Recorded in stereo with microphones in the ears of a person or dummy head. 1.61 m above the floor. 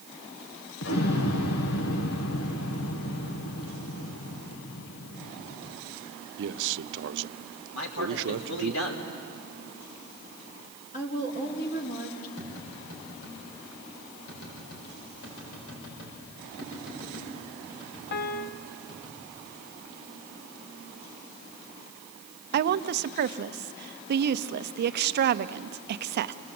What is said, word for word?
Yes, said Tarzan. My part has been fully done. I will only remind you. I want the superfluous, the useless, the extravagant, excess.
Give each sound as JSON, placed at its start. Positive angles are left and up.
{"t": 0.8, "sound": "an explosion", "side_deg": 80, "distance_m": 1.1}
{"t": 6.4, "sound": "a man speaking", "side_deg": -70, "distance_m": 0.8}
{"t": 7.7, "sound": "a man speaking", "side_deg": 85, "distance_m": 3.5}
{"t": 10.9, "sound": "a woman speaking", "side_deg": 45, "distance_m": 3.5}
{"t": 12.4, "sound": "tapping", "side_deg": 70, "distance_m": 7.5}
{"t": 18.1, "sound": "a piano", "side_deg": 65, "distance_m": 0.9}
{"t": 22.5, "sound": "a woman speaking", "side_deg": -50, "distance_m": 0.6}